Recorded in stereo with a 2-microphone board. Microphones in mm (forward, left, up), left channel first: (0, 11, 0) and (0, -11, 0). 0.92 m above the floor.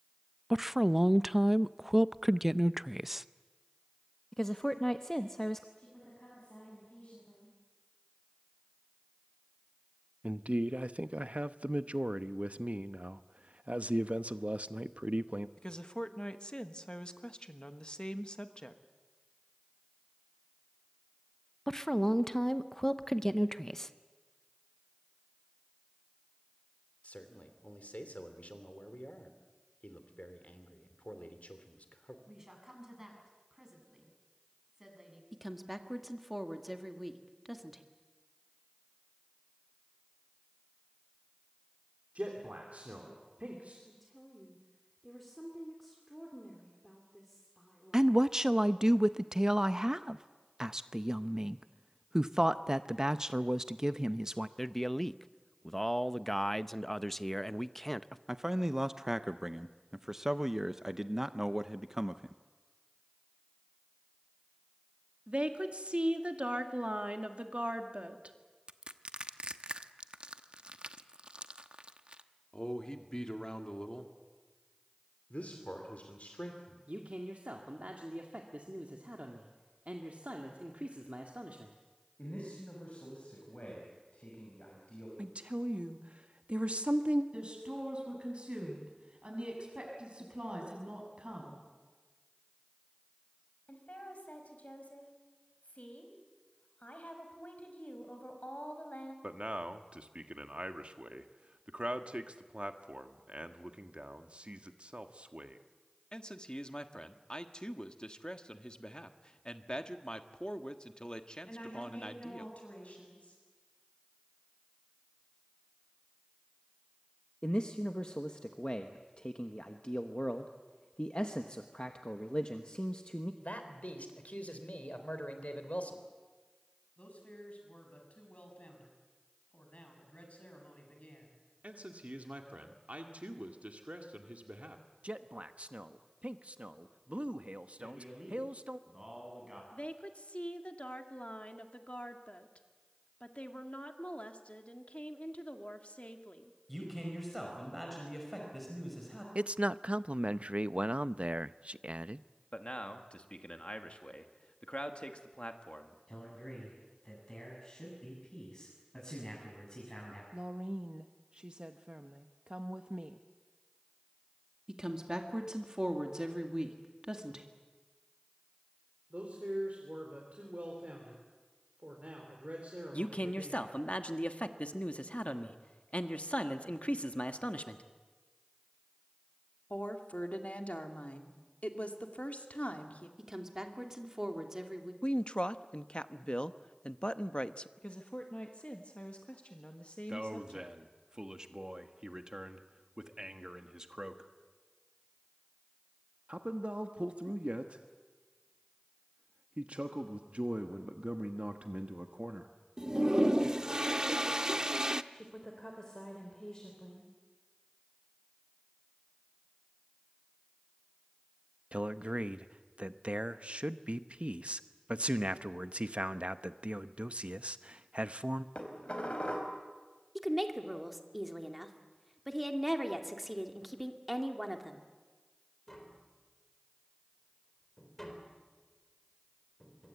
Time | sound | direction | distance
0.5 | a woman speaking | 15° right (ahead or behind) | 0.5 m
4.3 | a woman speaking | 20° left (ahead or behind) | 0.8 m
5.8 | a woman speaking | 65° left (ahead or behind) | 7.5 m
10.2 | a man speaking | 70° right (ahead or behind) | 0.7 m
15.6 | a woman speaking | 35° left (ahead or behind) | 1.3 m
21.7 | a woman speaking | 20° left (ahead or behind) | 0.8 m
27.0 | a man speaking | 80° left | 3 m
32.3 | a woman speaking | 25° right (ahead or behind) | 6.5 m
35.3 | a woman speaking | 5° right (ahead or behind) | 1.6 m
42.1 | a man speaking | 75° right (ahead or behind) | 3 m
43.9 | a woman speaking | 5° left (ahead or behind) | 3 m
47.9 | a woman speaking | 30° right (ahead or behind) | 0.5 m
54.6 | a man speaking | 10° left (ahead or behind) | 0.6 m
58.3 | a man speaking | 20° right (ahead or behind) | 0.6 m
65.3 | a woman speaking | 55° right (ahead or behind) | 2 m
68.7 | crushing | 50° right (ahead or behind) | 0.9 m
72.5 | a man speaking | 25° left (ahead or behind) | 2.5 m
75.3 | a man speaking | 80° left | 2.5 m
76.9 | a man speaking | 75° right (ahead or behind) | 1.8 m
82.2 | a man speaking | 70° left (ahead or behind) | 6 m
85.2 | a woman speaking | 65° right (ahead or behind) | 1.8 m
87.3 | a woman speaking | 50° right (ahead or behind) | 6 m
93.7 | a woman speaking | 85° left | 4.5 m
99.2 | a man speaking | 55° right (ahead or behind) | 1.5 m
106.1 | a man speaking | 40° left (ahead or behind) | 1.4 m
111.5 | a woman speaking | 65° left (ahead or behind) | 8 m
117.4 | a man speaking | 45° left (ahead or behind) | 1.1 m
123.4 | a man speaking | 80° left | 3.5 m
127.0 | a man speaking | 65° left (ahead or behind) | 6.5 m
131.6 | a man speaking | 80° right | 1.8 m
135.0 | a man speaking | 65° right (ahead or behind) | 1.2 m
137.8 | a man speaking | 15° right (ahead or behind) | 9 m
139.7 | a woman speaking | 65° left (ahead or behind) | 1.9 m
146.7 | a man speaking | 5° left (ahead or behind) | 5 m
149.3 | a man speaking | 60° right (ahead or behind) | 0.5 m
152.5 | a man speaking | 50° left (ahead or behind) | 1.9 m
156.1 | a man speaking | 30° left (ahead or behind) | 6.5 m
160.3 | a woman speaking | 45° right (ahead or behind) | 0.9 m
164.7 | a woman speaking | 30° right (ahead or behind) | 2 m
169.1 | a man speaking | 75° right (ahead or behind) | 4 m
172.9 | a man speaking | 65° left (ahead or behind) | 1.3 m
179.7 | a woman speaking | 75° left (ahead or behind) | 2.5 m
183.2 | a woman speaking | 20° right (ahead or behind) | 2.5 m
185.0 | a woman speaking | 50° left (ahead or behind) | 0.8 m
187.8 | a woman speaking | 55° left (ahead or behind) | 1.5 m
190.1 | a man speaking | 30° right (ahead or behind) | 1.7 m
196.3 | a man speaking | 65° right (ahead or behind) | 1.2 m
202.8 | a toilet flushing | 25° right (ahead or behind) | 0.8 m
205.1 | a woman speaking | 35° left (ahead or behind) | 3 m
211.7 | a man speaking | 60° right (ahead or behind) | 0.9 m
218.6 | dishes clattering | 50° left (ahead or behind) | 4 m
220.2 | a woman speaking | centre (ahead or behind) | 2 m
225.7 | tapping | 20° left (ahead or behind) | 4 m